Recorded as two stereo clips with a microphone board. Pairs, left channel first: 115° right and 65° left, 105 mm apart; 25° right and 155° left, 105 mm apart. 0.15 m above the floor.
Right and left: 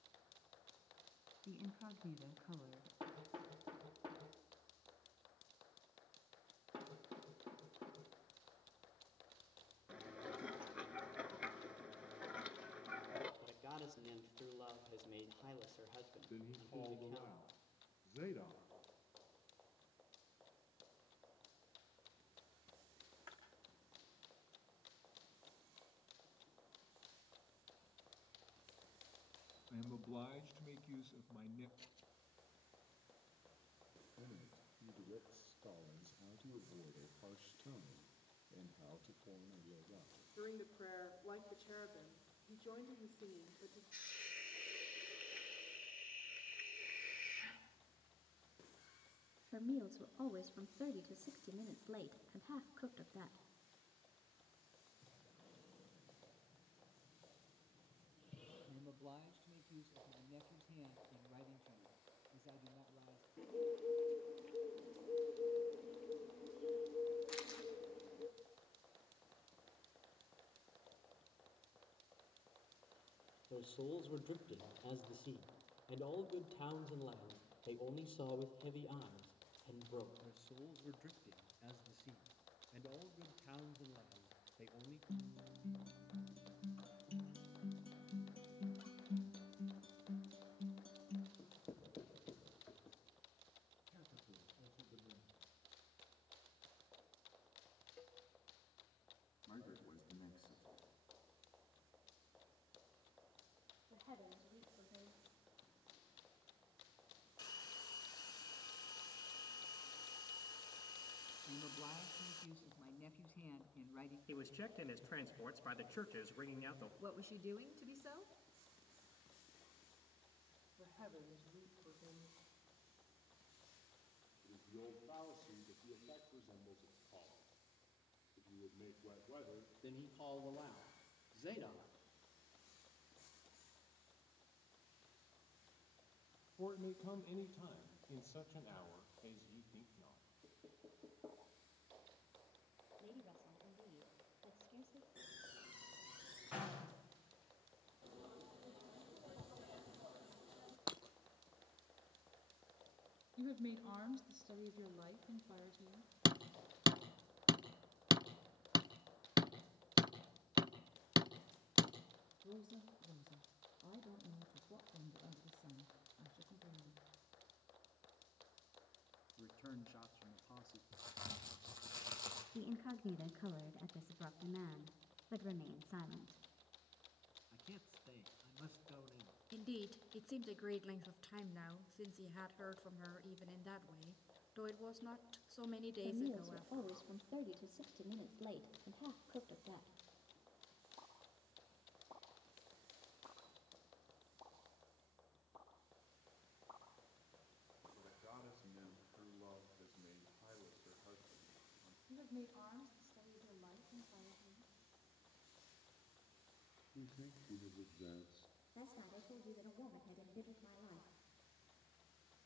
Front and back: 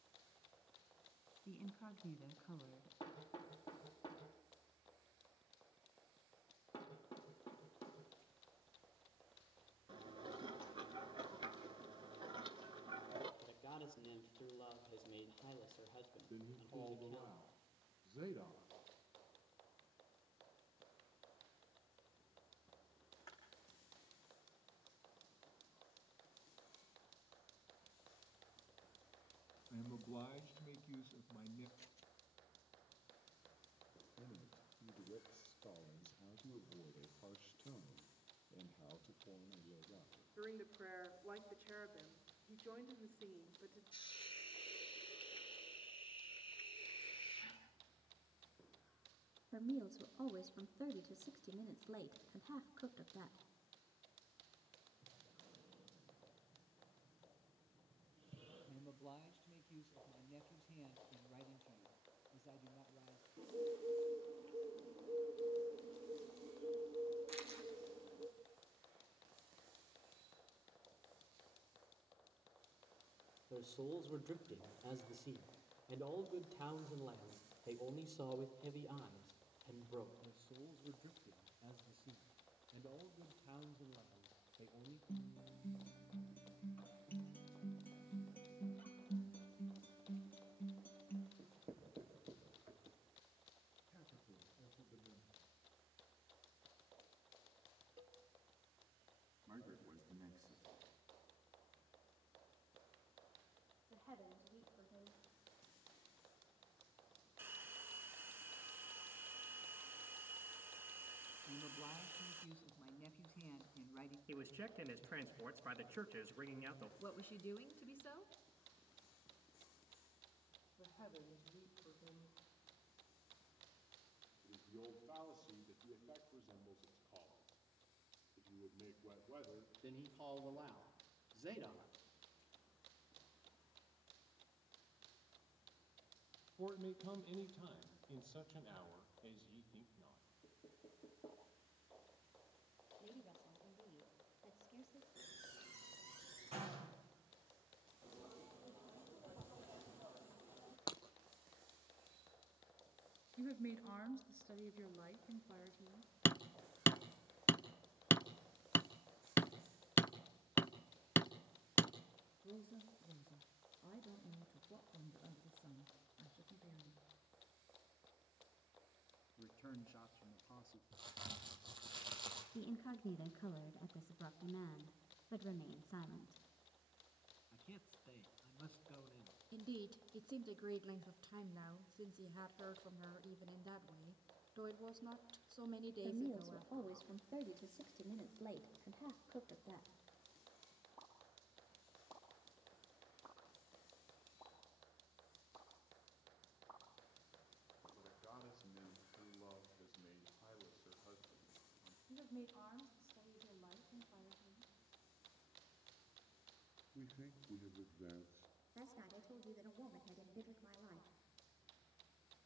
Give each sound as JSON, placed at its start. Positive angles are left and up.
{"t": 1.4, "sound": "a woman speaking", "azimuth_deg": 40, "distance_m": 1.5}
{"t": 3.0, "sound": "hammering", "azimuth_deg": 30, "distance_m": 5.5}
{"t": 9.9, "sound": "dishes clattering", "azimuth_deg": 145, "distance_m": 1.3}
{"t": 13.4, "sound": "a man speaking", "azimuth_deg": 10, "distance_m": 3.0}
{"t": 16.3, "sound": "a man speaking", "azimuth_deg": -170, "distance_m": 2.0}
{"t": 23.3, "sound": "a clap", "azimuth_deg": 35, "distance_m": 7.0}
{"t": 29.7, "sound": "a man speaking", "azimuth_deg": -10, "distance_m": 1.2}
{"t": 31.8, "sound": "scissors", "azimuth_deg": 30, "distance_m": 3.0}
{"t": 34.2, "sound": "a man speaking", "azimuth_deg": 55, "distance_m": 3.0}
{"t": 40.4, "sound": "a woman speaking", "azimuth_deg": -135, "distance_m": 2.0}
{"t": 43.9, "sound": "a hiss", "azimuth_deg": 0, "distance_m": 2.5}
{"t": 49.5, "sound": "a woman speaking", "azimuth_deg": 115, "distance_m": 1.7}
{"t": 55.0, "sound": "breathing", "azimuth_deg": 165, "distance_m": 3.5}
{"t": 58.7, "sound": "a man speaking", "azimuth_deg": 65, "distance_m": 3.0}
{"t": 63.4, "sound": "a bird", "azimuth_deg": 160, "distance_m": 3.0}
{"t": 67.3, "sound": "a camera shutter", "azimuth_deg": 165, "distance_m": 5.0}
{"t": 73.5, "sound": "a man speaking", "azimuth_deg": -145, "distance_m": 3.0}
{"t": 80.2, "sound": "a man speaking", "azimuth_deg": 155, "distance_m": 2.5}
{"t": 85.1, "sound": "a guitar", "azimuth_deg": 50, "distance_m": 4.0}
{"t": 91.4, "sound": "writing", "azimuth_deg": 165, "distance_m": 6.0}
{"t": 93.9, "sound": "a man speaking", "azimuth_deg": 65, "distance_m": 6.0}
{"t": 98.0, "sound": "a cowbell", "azimuth_deg": 165, "distance_m": 1.9}
{"t": 99.5, "sound": "a man speaking", "azimuth_deg": -155, "distance_m": 8.5}
{"t": 103.9, "sound": "a woman speaking", "azimuth_deg": 90, "distance_m": 7.0}
{"t": 107.4, "sound": "a hair dryer", "azimuth_deg": -140, "distance_m": 0.7}
{"t": 111.5, "sound": "a man speaking", "azimuth_deg": -70, "distance_m": 1.2}
{"t": 114.3, "sound": "a man speaking", "azimuth_deg": -150, "distance_m": 2.0}
{"t": 117.0, "sound": "a woman speaking", "azimuth_deg": 30, "distance_m": 1.7}
{"t": 120.8, "sound": "a woman speaking", "azimuth_deg": 35, "distance_m": 5.0}
{"t": 124.4, "sound": "a man speaking", "azimuth_deg": -160, "distance_m": 4.0}
{"t": 129.8, "sound": "a man speaking", "azimuth_deg": -155, "distance_m": 3.0}
{"t": 136.6, "sound": "a man speaking", "azimuth_deg": -175, "distance_m": 3.5}
{"t": 140.4, "sound": "knocking", "azimuth_deg": 0, "distance_m": 3.5}
{"t": 143.0, "sound": "a woman speaking", "azimuth_deg": 70, "distance_m": 4.0}
{"t": 145.2, "sound": "a door slam", "azimuth_deg": 140, "distance_m": 6.5}
{"t": 148.0, "sound": "frying", "azimuth_deg": 90, "distance_m": 2.5}
{"t": 150.9, "sound": "breaking glass", "azimuth_deg": 25, "distance_m": 1.0}
{"t": 153.4, "sound": "a woman speaking", "azimuth_deg": 95, "distance_m": 1.9}
{"t": 156.2, "sound": "hammering", "azimuth_deg": 40, "distance_m": 0.6}
{"t": 162.4, "sound": "a woman speaking", "azimuth_deg": 90, "distance_m": 2.5}
{"t": 169.4, "sound": "a man speaking", "azimuth_deg": -70, "distance_m": 1.3}
{"t": 170.9, "sound": "a crack", "azimuth_deg": 120, "distance_m": 3.5}
{"t": 172.5, "sound": "a woman speaking", "azimuth_deg": 15, "distance_m": 1.5}
{"t": 177.5, "sound": "a man speaking", "azimuth_deg": 30, "distance_m": 1.3}
{"t": 179.5, "sound": "a woman speaking", "azimuth_deg": 155, "distance_m": 1.4}
{"t": 186.0, "sound": "a woman speaking", "azimuth_deg": 100, "distance_m": 2.5}
{"t": 191.0, "sound": "a pop", "azimuth_deg": 85, "distance_m": 9.5}
{"t": 198.0, "sound": "a man speaking", "azimuth_deg": 75, "distance_m": 5.5}
{"t": 202.1, "sound": "a woman speaking", "azimuth_deg": 90, "distance_m": 5.5}
{"t": 206.9, "sound": "a man speaking", "azimuth_deg": -140, "distance_m": 2.0}
{"t": 208.8, "sound": "a woman speaking", "azimuth_deg": -150, "distance_m": 7.0}